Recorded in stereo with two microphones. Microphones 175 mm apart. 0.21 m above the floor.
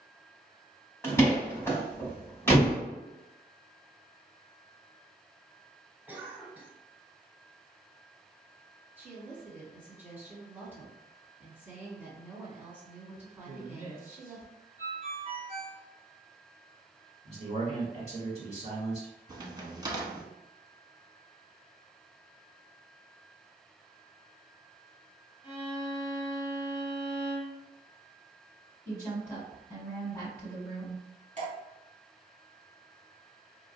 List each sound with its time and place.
1.0 s a door slam: 15° left (ahead or behind), 1.1 m
6.1 s a cough: 10° right (ahead or behind), 1.1 m
9.0 s a woman speaking: 10° right (ahead or behind), 1.8 m
13.5 s a man speaking: 50° right (ahead or behind), 1.8 m
14.8 s a ringtone: 50° right (ahead or behind), 2.0 m
17.2 s a man speaking: 35° right (ahead or behind), 1.7 m
19.3 s a crack: 25° right (ahead or behind), 0.7 m
25.4 s a violin: 25° left (ahead or behind), 1.8 m
28.9 s a woman speaking: 15° left (ahead or behind), 1.5 m
31.4 s dripping: 40° right (ahead or behind), 1.9 m